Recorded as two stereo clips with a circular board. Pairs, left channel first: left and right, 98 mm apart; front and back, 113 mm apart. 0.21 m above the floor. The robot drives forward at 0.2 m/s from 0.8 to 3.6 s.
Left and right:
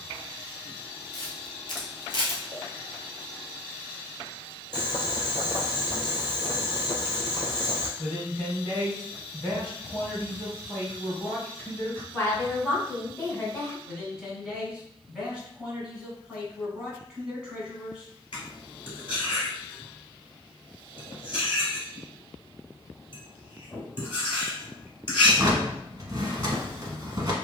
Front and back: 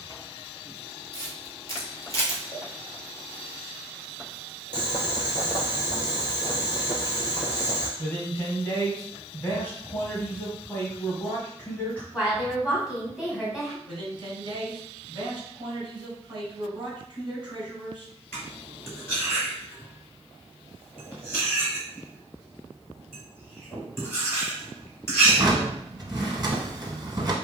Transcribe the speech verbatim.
Within ten days, vast quantities of plate were brought to their... While they were walking, they heard that... Within ten days, vast quantities of plate were brought to their treasurers.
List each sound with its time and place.
1.1 s a camera shutter: 50° left, 1.1 m; by 2.4 s 65° left, 0.9 m
2.5 s a pop: 80° left, 2.0 m
4.7 s boiling: 50° left, 0.8 m
8.0 s a man speaking: 55° left, 1.2 m
12.1 s a woman speaking: 105° left, 1.1 m
13.9 s a man speaking: 170° right, 1.3 m
18.3 s cutlery clinking: 65° left, 1.8 m
25.2 s a drawer: 135° right, 0.6 m